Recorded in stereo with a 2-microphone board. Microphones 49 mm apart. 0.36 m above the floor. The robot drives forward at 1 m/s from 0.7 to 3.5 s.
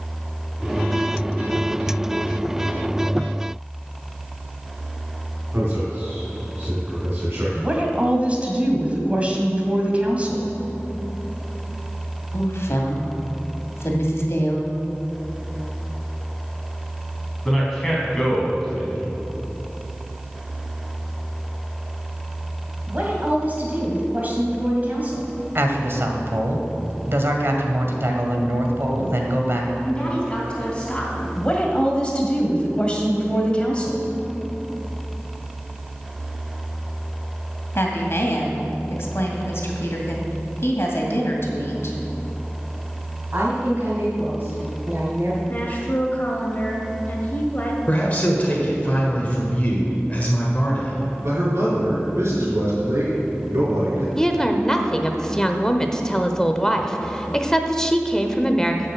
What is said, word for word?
said Professor Sharp. What had all this to do with the question before the council? Oh, Phil, said Missus Dale. Then I can't go, said Amy. What had all this to do with the question before the council? After the South Pole, does our captain want to tackle the North Pole, then go back? Daddy's got to go to Scotland. What had all this to do with the question before the council? Happy man, explained Mister Peterkin. He has a dinner to eat. I think I may boast that I never Nashville Colander, and he like. Perhaps he'll take it finally from you as my guardian. But her mother, Missus Wesley, you'll like it. He had learned nothing of this young woman to tell his old wife, except that she came from America.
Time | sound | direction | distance
5.5 | a man speaking | 30° right (ahead or behind) | 3 m
7.5 | a woman speaking | 25° right (ahead or behind) | 1.9 m
12.3 | a woman speaking | 60° left (ahead or behind) | 2 m
17.4 | a man speaking | 10° left (ahead or behind) | 3.5 m
22.9 | a woman speaking | 35° right (ahead or behind) | 2.5 m
25.6 | a man speaking | 55° right (ahead or behind) | 1.7 m
29.8 | a woman speaking | 20° left (ahead or behind) | 3.5 m
31.4 | a woman speaking | 20° left (ahead or behind) | 2 m
37.8 | a woman speaking | 60° left (ahead or behind) | 2 m
43.3 | a woman speaking | 40° right (ahead or behind) | 3 m
45.5 | a woman speaking | 35° left (ahead or behind) | 1.6 m
47.9 | a man speaking | 30° left (ahead or behind) | 1.7 m
51.2 | a man speaking | 65° right (ahead or behind) | 4 m
54.2 | a woman speaking | 10° left (ahead or behind) | 0.8 m